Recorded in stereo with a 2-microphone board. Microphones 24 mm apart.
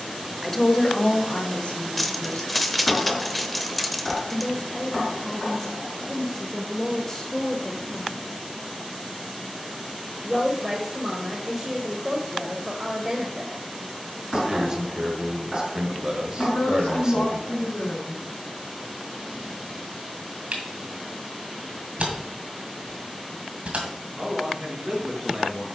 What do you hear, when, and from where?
0.4 s a woman speaking: centre (ahead or behind), 0.8 m; by 2.5 s 60° left (ahead or behind), 3.5 m
2.0 s keys jangling: 5° left (ahead or behind), 0.6 m
4.3 s a woman speaking: 20° left (ahead or behind), 0.9 m
10.2 s a woman speaking: 20° right (ahead or behind), 1.1 m
14.3 s a man speaking: 30° right (ahead or behind), 1.8 m
16.4 s a woman speaking: 70° left (ahead or behind), 3.5 m
20.5 s a camera shutter: 60° right (ahead or behind), 2.0 m
24.1 s a man speaking: 25° right (ahead or behind), 4.5 m